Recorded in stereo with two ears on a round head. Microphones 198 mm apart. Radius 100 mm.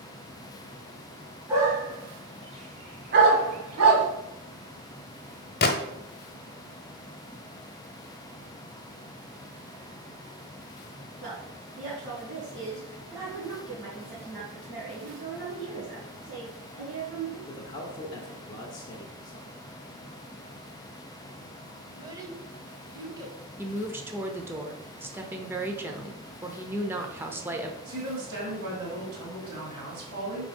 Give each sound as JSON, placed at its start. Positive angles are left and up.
{"t": 1.5, "sound": "a dog barking", "side_deg": -10, "distance_m": 3.0}
{"t": 5.6, "sound": "a gunshot", "side_deg": 45, "distance_m": 0.9}
{"t": 11.2, "sound": "a woman speaking", "side_deg": -10, "distance_m": 3.5}
{"t": 17.5, "sound": "a man speaking", "side_deg": 20, "distance_m": 1.1}
{"t": 21.9, "sound": "a child speaking", "side_deg": -15, "distance_m": 1.5}
{"t": 23.6, "sound": "a woman speaking", "side_deg": -10, "distance_m": 0.8}
{"t": 27.9, "sound": "a woman speaking", "side_deg": -60, "distance_m": 2.5}